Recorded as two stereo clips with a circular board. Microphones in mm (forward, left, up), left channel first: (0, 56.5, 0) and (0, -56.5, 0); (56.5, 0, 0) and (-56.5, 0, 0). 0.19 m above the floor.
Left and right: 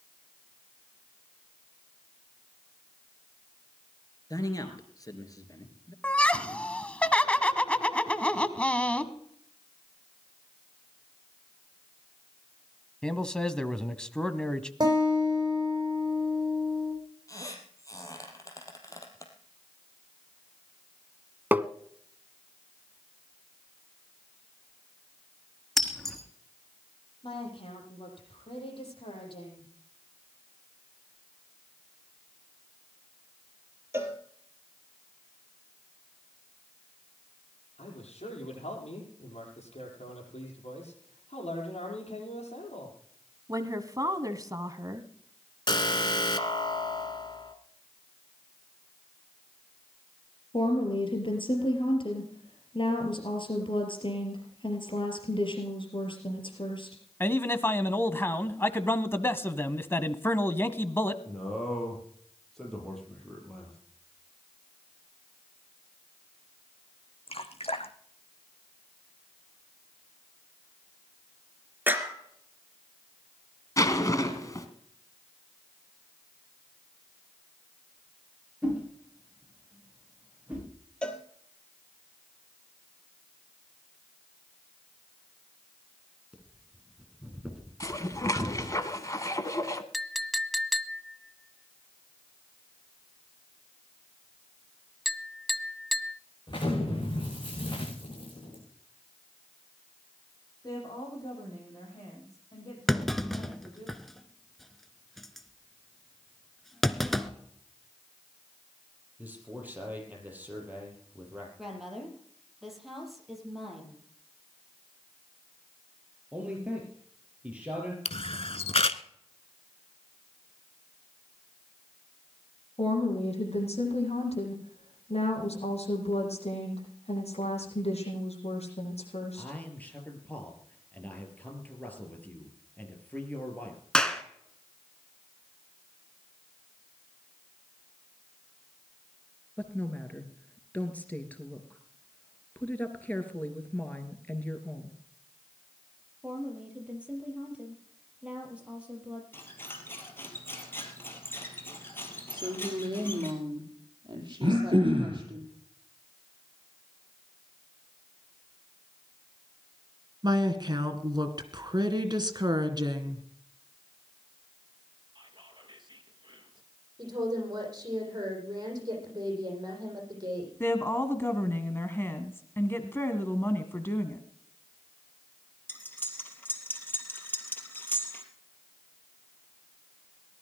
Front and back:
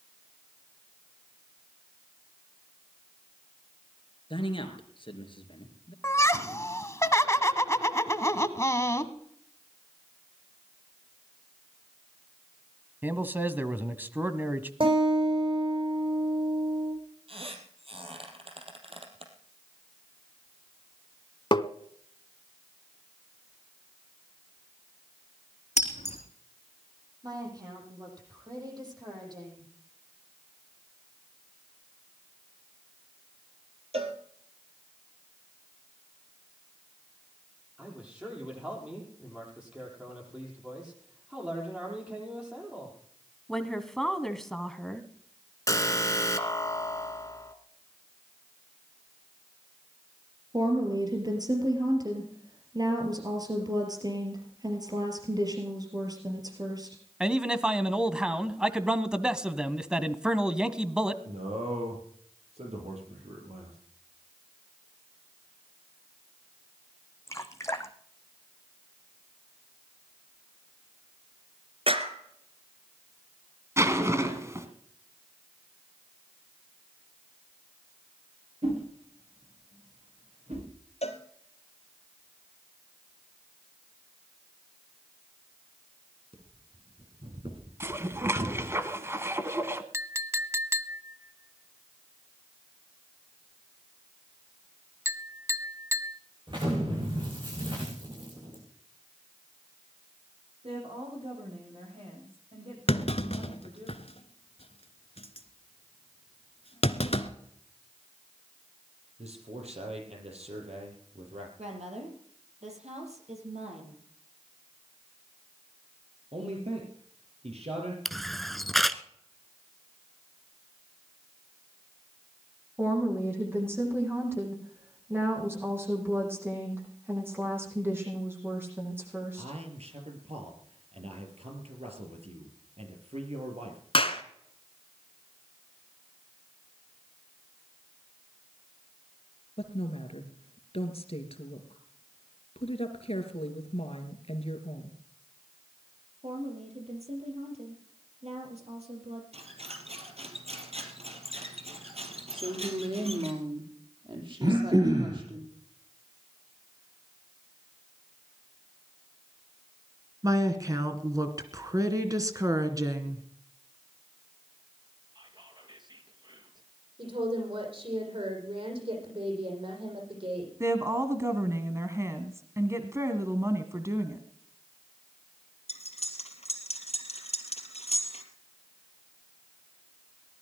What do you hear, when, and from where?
4.3 s a man speaking: 35° left, 3.5 m
6.0 s laughter: 25° left, 1.1 m
13.0 s a man speaking: 160° left, 1.1 m
14.8 s a guitar: 140° right, 8 m
17.3 s a squeak: 150° left, 3 m
21.5 s tapping: 25° right, 0.7 m
25.8 s breaking glass: straight ahead, 4 m
27.2 s a woman speaking: 125° left, 8.5 m
33.9 s a cowbell: 155° right, 3 m
37.8 s a man speaking: 100° left, 8 m
43.5 s a woman speaking: 85° right, 1.3 m
45.7 s an alarm: 55° left, 1.5 m
50.5 s a woman speaking: 130° left, 3.5 m
57.2 s a man speaking: 110° left, 1.0 m
61.2 s a man speaking: 175° left, 5.5 m
67.3 s dripping: 65° left, 1.6 m
71.9 s a clap: 160° right, 2.5 m
73.8 s a zipper: 130° left, 1.9 m
78.6 s a whoosh: 170° right, 9.5 m
81.0 s a cowbell: 10° left, 2 m
86.3 s breathing: 170° right, 2.5 m
87.8 s dishes clattering: 130° left, 1.0 m
89.9 s a clink: straight behind, 0.6 m
96.5 s an explosion: 135° left, 7.5 m
100.6 s a woman speaking: 145° left, 9.5 m
102.9 s a clunk: straight ahead, 1.1 m
109.2 s a man speaking: 165° right, 5 m
111.6 s a woman speaking: straight behind, 5.5 m
116.3 s a man speaking: 170° right, 5 m
118.0 s a camera shutter: 90° left, 0.9 m
122.8 s a woman speaking: 110° left, 8.5 m
129.3 s a man speaking: 165° left, 4.5 m
133.9 s a clap: 10° left, 1.6 m
139.6 s a woman speaking: 15° left, 2.5 m
146.2 s a woman speaking: 170° right, 5 m
149.3 s a squeak: 160° left, 2.5 m
152.3 s a woman speaking: 140° right, 5 m
154.4 s throat clearing: 125° right, 5.5 m
160.2 s a woman speaking: 130° right, 2 m
165.2 s whispering: 135° right, 3 m
167.0 s a woman speaking: 145° right, 9 m
170.6 s a woman speaking: 140° left, 1.5 m
175.7 s cutlery clinking: 20° left, 3 m